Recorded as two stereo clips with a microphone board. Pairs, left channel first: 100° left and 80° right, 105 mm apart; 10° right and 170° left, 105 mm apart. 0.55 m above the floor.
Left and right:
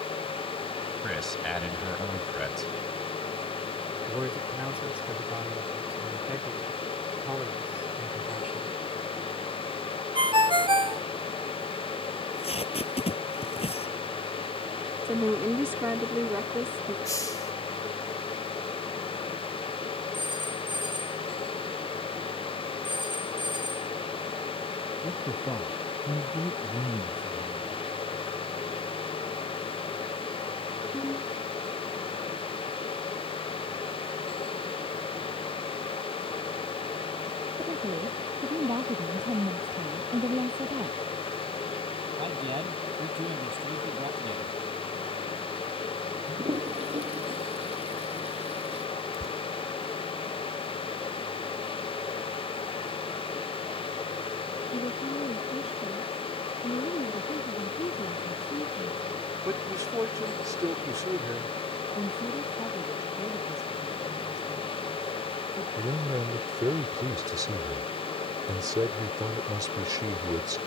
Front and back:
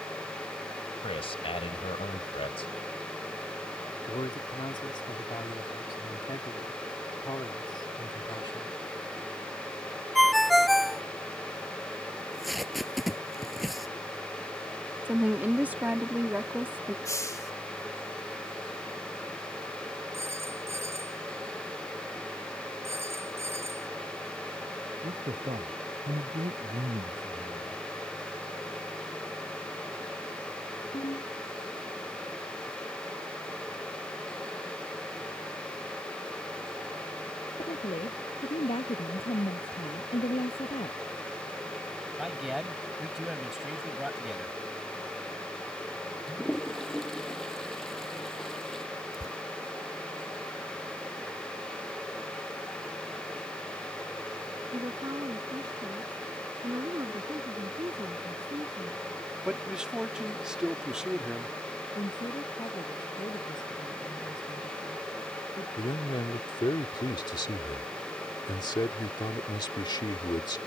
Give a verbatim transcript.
Chris added her own threats. The words it pronounces are the value of absolute integrity, tolerance, and compassion. Something indescribably reckless and... What's the thought? And a great meaning for him. Luckily, we came back again in ten minutes' time, and then we all set out. Again, you two have been strangely brought together. We were following fish trails, and the lure of the hunters and thieves had seized him. But misfortune still pursued him. When Theodore covered it, heard of this the young man looked very pleased to see her, and said he thought it must be she who had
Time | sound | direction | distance
1.0 | a man speaking | 15° left | ?
4.1 | a man speaking | 10° right | ?
10.2 | a ringtone | 100° right | ?
12.1 | tape being pulled | 80° left | ?
15.1 | a woman speaking | 130° right | ?
17.1 | a hiss | 45° left | ?
20.1 | a phone ringing | 125° right | ?
25.0 | a man speaking | 170° left | ?
30.9 | a ringtone | 30° left | ?
37.6 | a woman speaking | 35° right | ?
42.2 | a man speaking | 105° right | ?
46.3 | a toilet flushing | 95° right | ?
49.1 | tearing paper | 45° left | ?
54.7 | a woman speaking | 120° left | ?
59.5 | a man speaking | 110° right | ?
62.0 | a woman speaking | 40° left | ?
65.8 | a man speaking | 40° right | ?